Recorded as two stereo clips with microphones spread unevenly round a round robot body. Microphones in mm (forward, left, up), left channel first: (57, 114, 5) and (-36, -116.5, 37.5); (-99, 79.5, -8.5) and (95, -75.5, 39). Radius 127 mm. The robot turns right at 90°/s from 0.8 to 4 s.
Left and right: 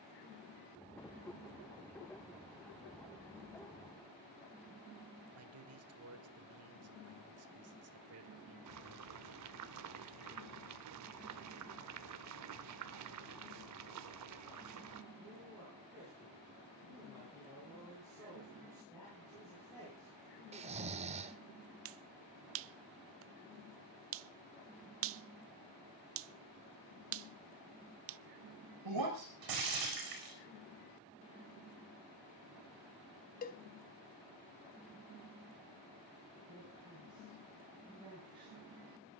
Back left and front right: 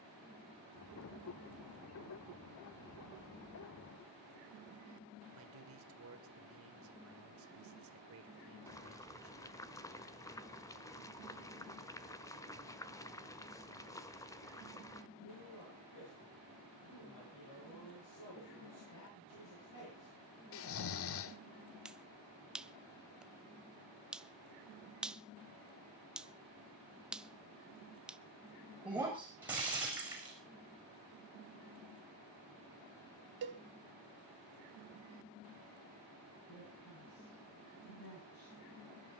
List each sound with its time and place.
5.3 s a man speaking: 80° right, 2 m
8.7 s boiling: 140° right, 1.0 m
15.1 s a man speaking: 170° left, 9.5 m
20.5 s snoring: straight behind, 0.8 m
21.9 s a finger snap: 135° right, 0.5 m
28.9 s breaking glass: 120° right, 4.5 m
33.4 s a cowbell: 5° left, 0.9 m
36.5 s a woman speaking: 175° left, 5.5 m